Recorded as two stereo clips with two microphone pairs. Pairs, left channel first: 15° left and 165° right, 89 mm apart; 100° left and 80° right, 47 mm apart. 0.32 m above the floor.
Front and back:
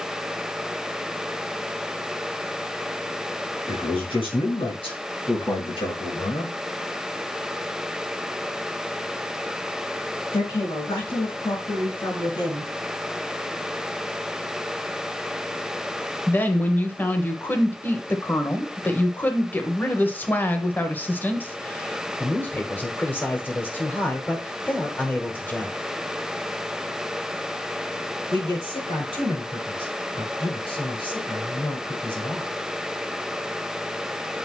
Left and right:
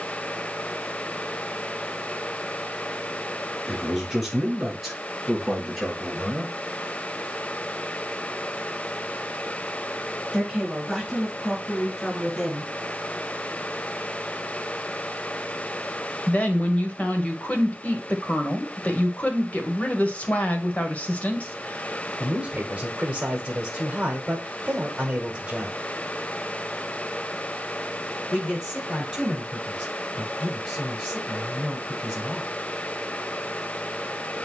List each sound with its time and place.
3.7 s a man speaking: 10° left, 4.5 m
10.3 s a woman speaking: 15° left, 4 m
16.3 s a woman speaking: 65° left, 1.3 m
22.2 s a man speaking: 25° right, 1.5 m
28.3 s a man speaking: 20° left, 5 m